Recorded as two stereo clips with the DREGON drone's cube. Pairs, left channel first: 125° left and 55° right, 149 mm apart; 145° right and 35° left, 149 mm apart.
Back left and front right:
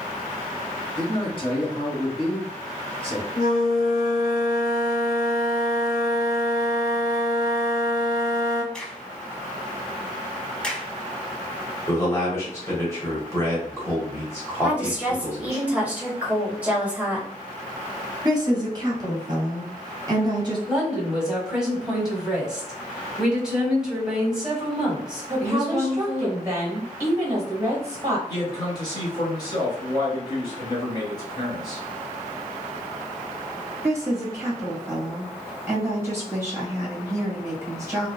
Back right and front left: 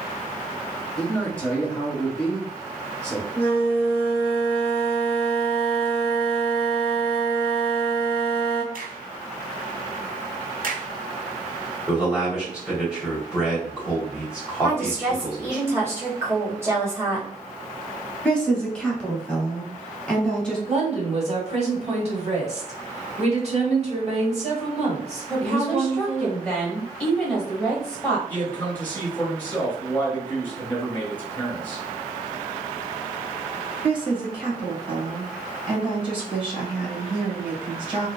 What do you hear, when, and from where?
1.0 s a man speaking: 140° left, 1.6 m
3.4 s a flute: 135° left, 0.8 m
8.7 s a crack: 40° left, 0.6 m
11.9 s a man speaking: 105° left, 1.2 m
14.6 s a woman speaking: 5° left, 1.0 m
18.2 s a woman speaking: 70° right, 1.0 m
20.7 s a woman speaking: 30° left, 1.3 m
25.3 s a woman speaking: 70° right, 0.9 m
28.3 s a man speaking: 150° left, 1.6 m
33.8 s a woman speaking: 5° left, 1.4 m